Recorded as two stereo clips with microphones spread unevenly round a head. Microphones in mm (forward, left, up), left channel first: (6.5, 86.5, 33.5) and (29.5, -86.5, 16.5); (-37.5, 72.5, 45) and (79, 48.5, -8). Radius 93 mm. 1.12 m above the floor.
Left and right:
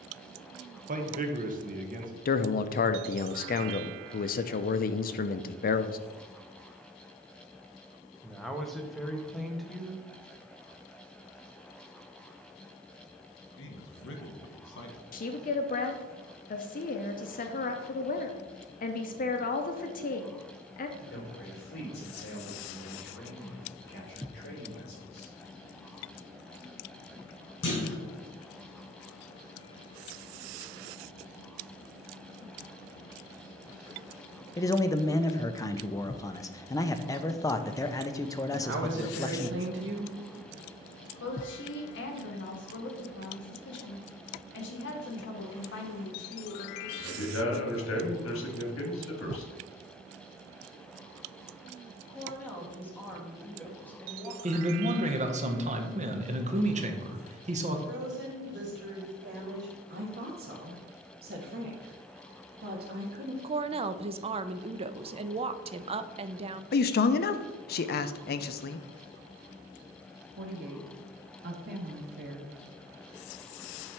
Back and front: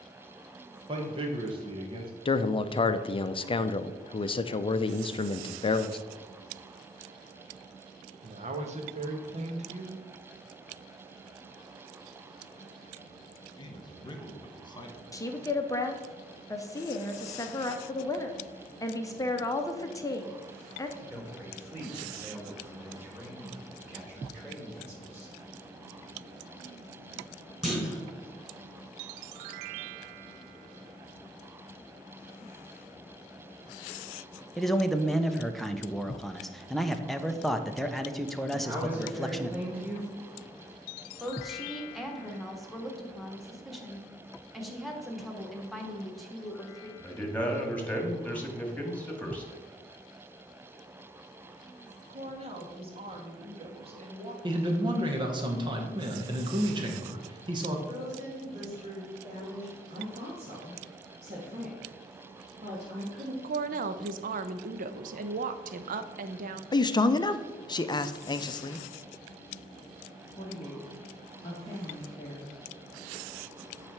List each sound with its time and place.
0.9 s a man speaking: 45° right, 1.1 m
2.2 s a man speaking: 110° left, 0.5 m
8.2 s a man speaking: 10° left, 1.1 m
13.6 s a man speaking: 105° left, 1.4 m
15.1 s a woman speaking: 90° left, 0.8 m
21.0 s a man speaking: 65° left, 3.5 m
27.6 s a clunk: 80° left, 4 m
34.6 s a man speaking: 35° left, 0.6 m
38.5 s a man speaking: 85° right, 1.3 m
41.2 s a woman speaking: 80° left, 1.5 m
47.0 s a man speaking: 90° left, 1.8 m
52.1 s a woman speaking: 15° left, 1.9 m
54.4 s a man speaking: 40° right, 1.1 m
57.9 s a woman speaking: 75° right, 3 m
59.9 s a woman speaking: 50° right, 1.4 m
63.4 s a woman speaking: 25° right, 0.5 m
66.7 s a man speaking: 100° left, 0.6 m
70.4 s a woman speaking: 120° right, 1.0 m